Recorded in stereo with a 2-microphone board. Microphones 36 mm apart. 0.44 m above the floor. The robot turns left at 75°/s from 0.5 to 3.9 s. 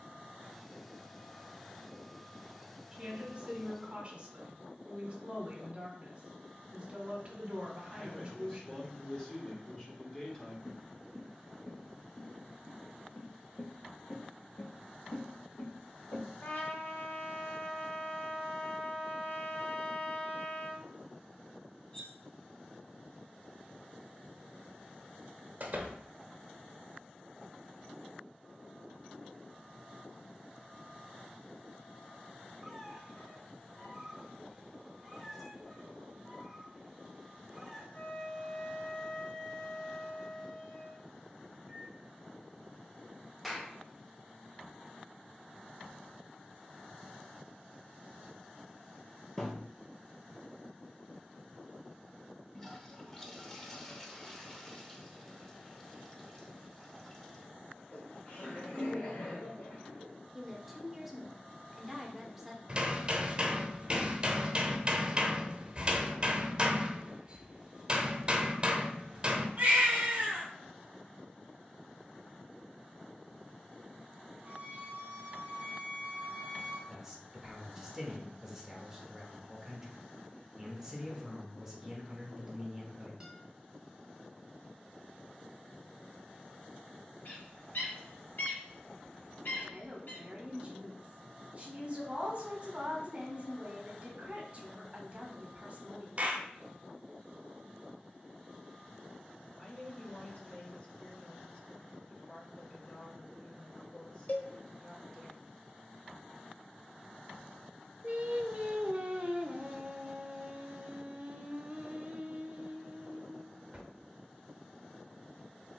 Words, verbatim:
She entered the sitting room cautiously, moving slowly in the darkness, and stole up to the door behind which Lucian swung from the ceiling, which in the daytime the power of Justinian was established throughout the whole country, and the city of Rome was again under the dominion of a Cleo was very ingenious. She used up all sorts of odds and ends in a way that did credit to her undoubtedly parsimonious. I knew he wanted to make his fear known to me. He barked like a dog and bleated like a horse, but he did not dare.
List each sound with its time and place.
2.9 s a woman speaking: 35° right, 1.1 m; by 8.9 s 110° right, 1.1 m
7.9 s a man speaking: 20° left (ahead or behind), 1.2 m
10.7 s footsteps: 10° right (ahead or behind), 1.4 m; by 16.3 s 80° left, 2.5 m
16.4 s a trumpet: 50° left (ahead or behind), 0.8 m
21.9 s cutlery clinking: 20° left (ahead or behind), 0.7 m
25.6 s a door slam: 60° right (ahead or behind), 0.8 m
32.6 s a squeak: centre (ahead or behind), 1.0 m
37.9 s a flute: 20° left (ahead or behind), 1.5 m
41.7 s a microwave: centre (ahead or behind), 1.4 m
43.4 s a clap: 5° left (ahead or behind), 0.8 m
49.4 s a thud: 10° left (ahead or behind), 1.1 m
52.5 s a toilet flushing: 15° left (ahead or behind), 0.8 m
57.8 s laughter: 55° left (ahead or behind), 2 m
60.3 s a woman speaking: 5° right (ahead or behind), 0.8 m
62.7 s hammering: 30° right (ahead or behind), 0.7 m
69.6 s a baby crying: 40° right (ahead or behind), 1.6 m
74.4 s a violin: 55° right (ahead or behind), 1.7 m
76.9 s a man speaking: 10° right (ahead or behind), 0.9 m
83.2 s a guitar: 15° right (ahead or behind), 1.2 m
87.2 s a bird: 60° left (ahead or behind), 1.4 m
89.6 s a woman speaking: 40° right (ahead or behind), 1.2 m
96.2 s a clap: 40° right (ahead or behind), 0.7 m
99.6 s a woman speaking: 35° left (ahead or behind), 1.1 m
104.3 s a cowbell: 50° left (ahead or behind), 0.6 m
108.0 s singing: 45° right (ahead or behind), 0.5 m
113.7 s a drawer: 25° right (ahead or behind), 0.7 m